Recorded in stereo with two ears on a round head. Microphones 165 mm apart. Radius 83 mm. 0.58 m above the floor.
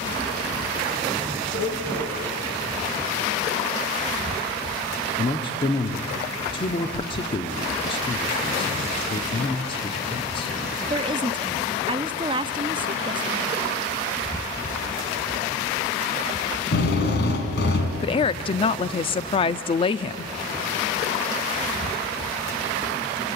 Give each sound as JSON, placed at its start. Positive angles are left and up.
{"t": 1.5, "sound": "a blender", "side_deg": 70, "distance_m": 7.0}
{"t": 5.2, "sound": "a man speaking", "side_deg": 30, "distance_m": 1.1}
{"t": 10.9, "sound": "a woman speaking", "side_deg": -25, "distance_m": 0.7}
{"t": 16.7, "sound": "a drill", "side_deg": 55, "distance_m": 3.5}
{"t": 18.0, "sound": "a woman speaking", "side_deg": 30, "distance_m": 0.6}